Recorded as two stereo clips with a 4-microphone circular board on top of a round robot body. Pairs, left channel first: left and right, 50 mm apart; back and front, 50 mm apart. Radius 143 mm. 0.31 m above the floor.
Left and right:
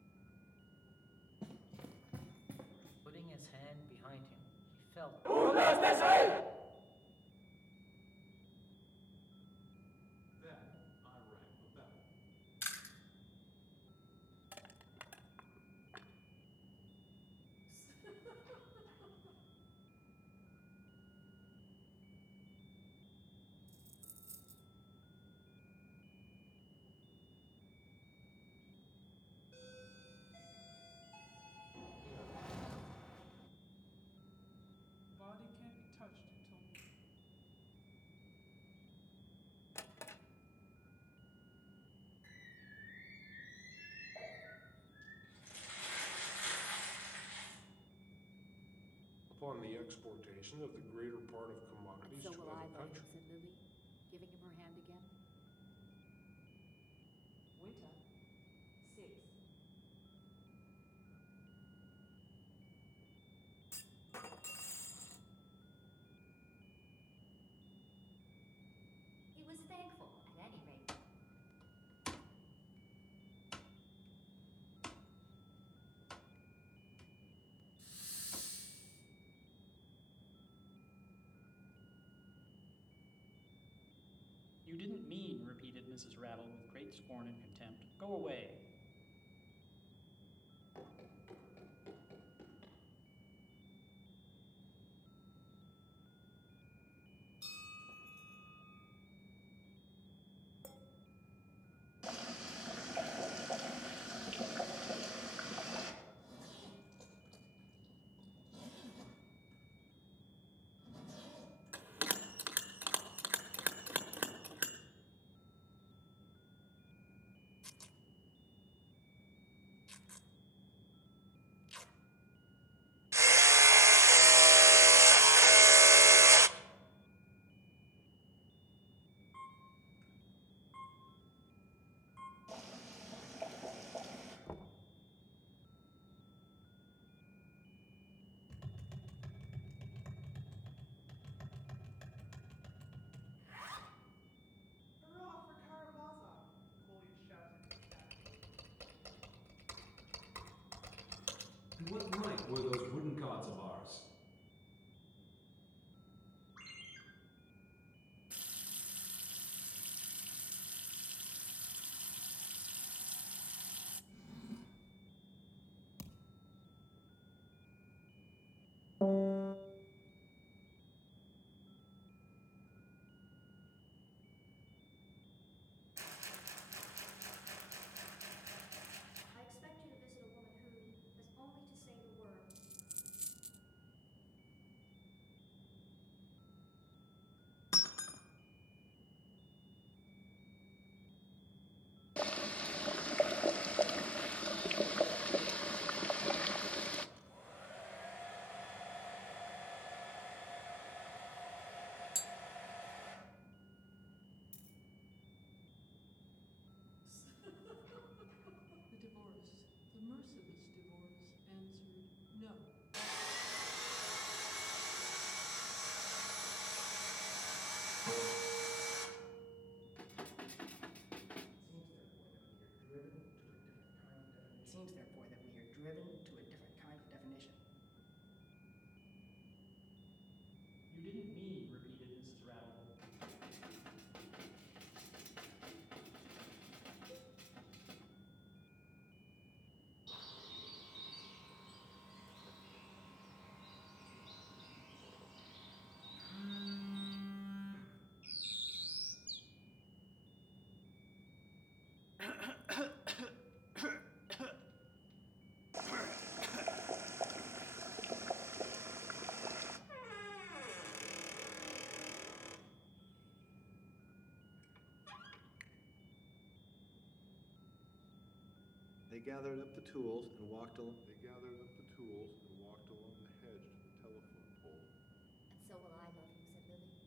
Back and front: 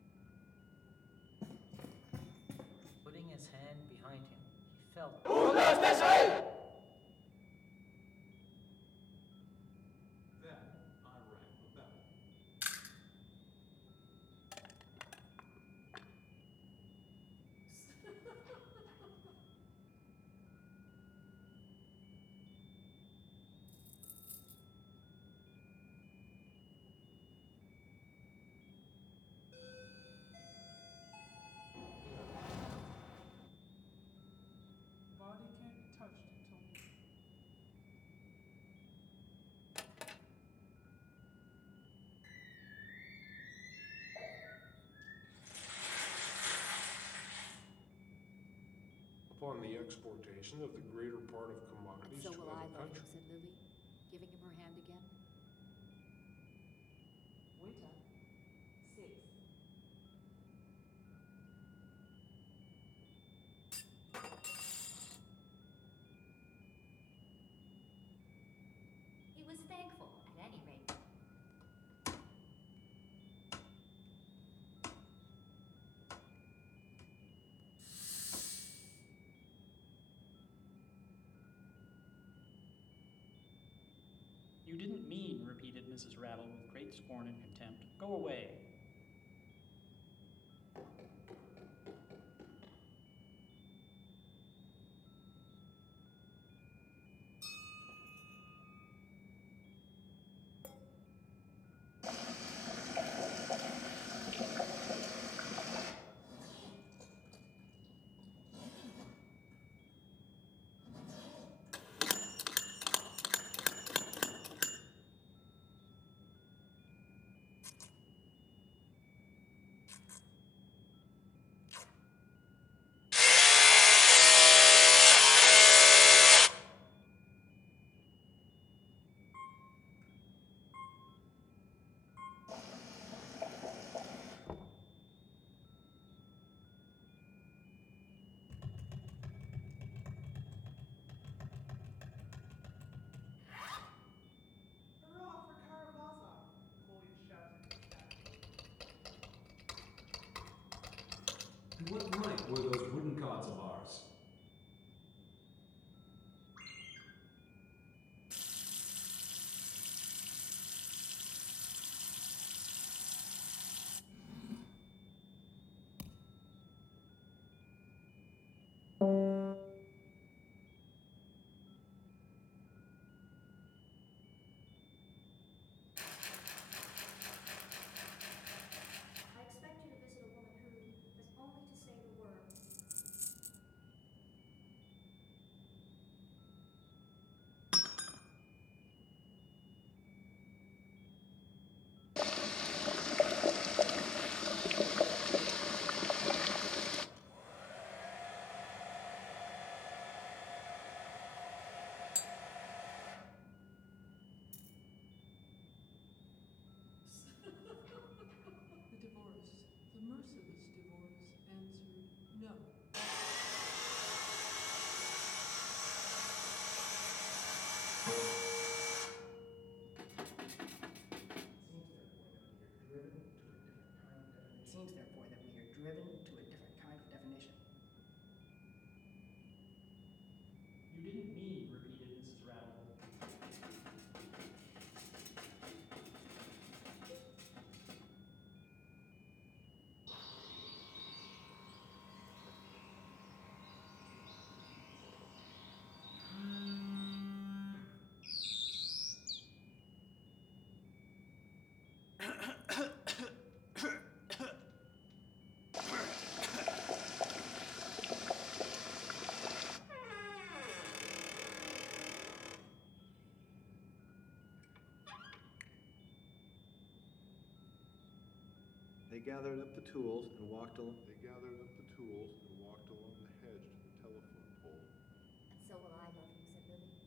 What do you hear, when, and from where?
1.4 s running footsteps: 15° right, 0.8 m; by 3.0 s 30° right, 1.8 m
3.0 s a man speaking: 35° left, 1.8 m
5.2 s a shout: 90° right, 1.2 m
10.3 s a man speaking: 20° right, 6 m
12.6 s chewing: 45° left, 2.5 m
14.5 s crushing: 65° right, 1.1 m
17.7 s a giggle: 40° right, 6 m
23.7 s a dropped coin: 55° right, 1.1 m
29.5 s a doorbell: 25° left, 4.5 m
31.7 s a whoosh: 40° left, 1.1 m
35.1 s a woman speaking: straight ahead, 3 m
36.7 s a finger snap: 25° left, 9.5 m
39.8 s a drawer: 80° left, 0.7 m
42.2 s a bird: 35° left, 3.5 m
44.1 s crumpling: 30° left, 8 m
49.3 s a man speaking: 40° right, 1.9 m
52.0 s a woman speaking: 80° right, 1.0 m
57.6 s a woman speaking: straight ahead, 2 m
63.7 s a clunk: 105° left, 0.8 m
69.3 s a woman speaking: 45° right, 3.5 m
70.9 s an alarm clock: 170° left, 0.5 m
77.8 s a hiss: 25° left, 4.5 m
84.7 s a man speaking: 140° right, 1.4 m
90.8 s running footsteps: 45° left, 4 m; by 92.8 s 40° left, 5.5 m
97.4 s a bell: 20° right, 5 m
100.6 s a clink: 60° right, 1.3 m
102.0 s boiling: 15° right, 2.5 m
106.0 s a zipper: 15° right, 4.5 m
111.7 s a bell: 90° right, 1.2 m
117.6 s tearing paper: 170° left, 0.8 m
123.1 s hammering: 95° right, 0.5 m
129.3 s a camera shutter: 5° left, 4.5 m
132.5 s boiling: straight ahead, 3.5 m
134.5 s knocking: 60° left, 1.0 m
138.5 s tapping: 15° left, 2.5 m
143.4 s a zipper: 55° right, 2.5 m
145.0 s a woman speaking: 20° left, 8.5 m
147.6 s typing on a keyboard: 65° right, 2 m
151.8 s a man speaking: 35° left, 5.5 m
156.6 s a ringtone: 10° right, 4 m
158.3 s a running tap: 50° right, 0.7 m
164.1 s a drawer: 50° left, 2.5 m
166.0 s a thud: 60° left, 0.7 m
169.0 s a piano: 55° left, 0.5 m
176.0 s a rattle: 60° right, 3 m
179.3 s a woman speaking: 15° left, 6.5 m
182.5 s a dropped coin: 15° right, 0.5 m
187.7 s breaking glass: 70° left, 0.6 m
192.2 s boiling: 125° left, 0.9 m
197.2 s a hair dryer: 35° left, 5.5 m
202.2 s tapping: 25° right, 0.8 m
204.5 s a dropped coin: 20° left, 2.5 m
207.1 s a giggle: 50° right, 5.5 m
208.9 s a woman speaking: 20° right, 3.5 m
212.9 s sawing: 5° right, 3.5 m
218.1 s a guitar: 45° right, 6 m
220.0 s dishes clattering: 40° left, 0.9 m
221.6 s a man speaking: 25° left, 5.5 m
224.7 s a man speaking: 10° left, 4 m
230.9 s a man speaking: 20° left, 3 m
233.0 s dishes clattering: 25° right, 1.7 m
237.1 s a cowbell: 5° right, 4 m
240.1 s a bird: straight ahead, 4 m
246.2 s a phone buzzing: 5° left, 3.5 m
248.2 s a bird: 60° right, 1.2 m
252.2 s a cough: 75° right, 0.9 m
255.7 s boiling: 75° right, 0.8 m
259.9 s a squeak: 55° left, 1.5 m
265.6 s a finger snap: 150° right, 1.1 m
269.1 s a man speaking: straight behind, 1.1 m
271.0 s a man speaking: 45° right, 1.4 m
275.5 s a woman speaking: straight ahead, 3 m